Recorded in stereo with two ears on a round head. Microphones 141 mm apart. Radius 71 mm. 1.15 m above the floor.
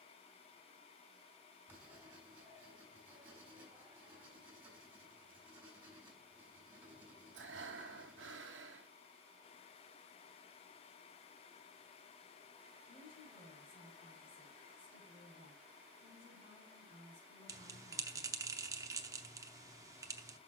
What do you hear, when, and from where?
1.7 s writing: 15° right (ahead or behind), 4 m
7.3 s breathing: 85° right, 1.0 m
12.9 s a woman speaking: 35° left (ahead or behind), 5.5 m
17.5 s a bell: 20° right (ahead or behind), 0.7 m